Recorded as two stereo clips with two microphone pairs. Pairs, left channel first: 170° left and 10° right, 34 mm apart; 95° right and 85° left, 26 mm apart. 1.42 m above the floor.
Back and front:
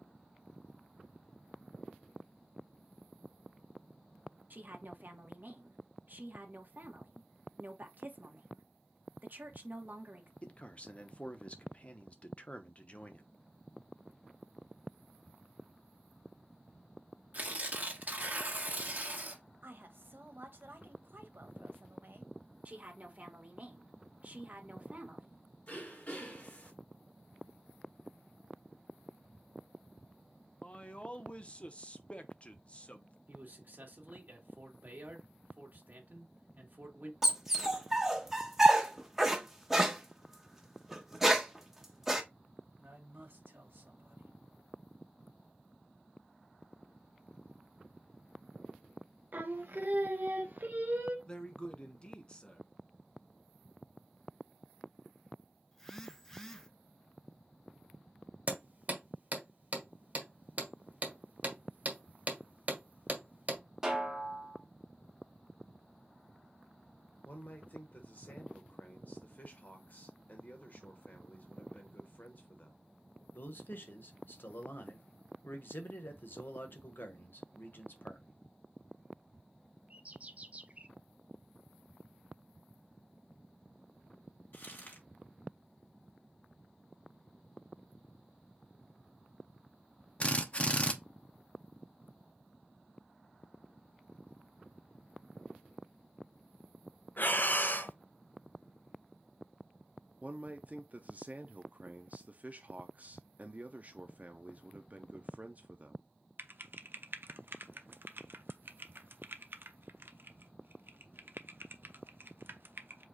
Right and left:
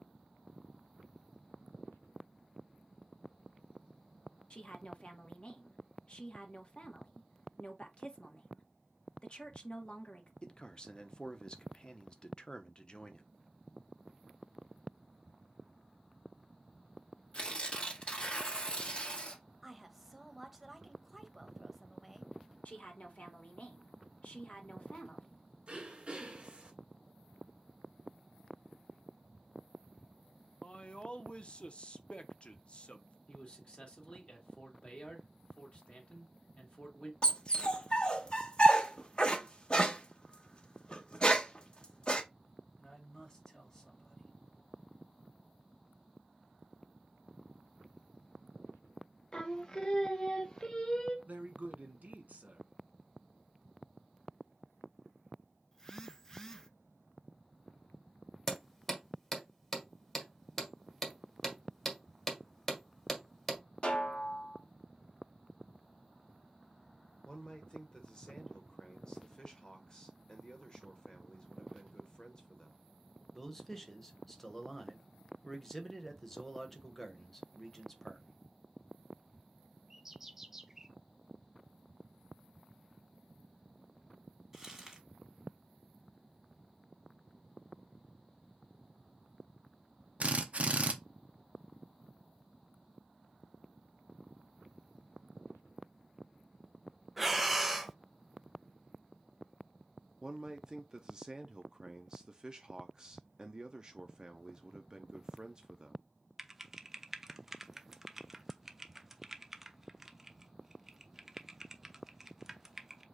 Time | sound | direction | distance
4.5 | a woman speaking | 45° right | 1.3 m
10.4 | a man speaking | 140° right | 0.8 m
17.3 | tearing paper | 50° right | 1.6 m
19.6 | a woman speaking | straight ahead | 1.1 m
22.6 | a woman speaking | 60° right | 1.8 m
25.7 | throat clearing | 130° left | 1.7 m
30.6 | a man speaking | 135° right | 0.7 m
33.3 | a man speaking | 45° right | 1.8 m
37.2 | a dog barking | 85° right | 1.0 m
42.8 | a man speaking | 25° right | 1.8 m
49.3 | singing | 35° right | 0.9 m
51.3 | a man speaking | 105° left | 1.5 m
55.7 | a phone buzzing | 130° right | 0.6 m
58.5 | hammering | 15° right | 1.5 m
63.8 | a snare drum | 80° right | 1.1 m
67.2 | a man speaking | 155° right | 1.0 m
73.3 | a man speaking | 170° right | 1.2 m
79.9 | a bird | 15° left | 0.6 m
84.5 | crumpling | 160° left | 2.5 m
90.2 | a drill | 115° left | 0.7 m
97.2 | breathing | 170° left | 0.6 m
100.2 | a man speaking | 20° left | 0.5 m
106.4 | typing on a keyboard | 5° left | 0.6 m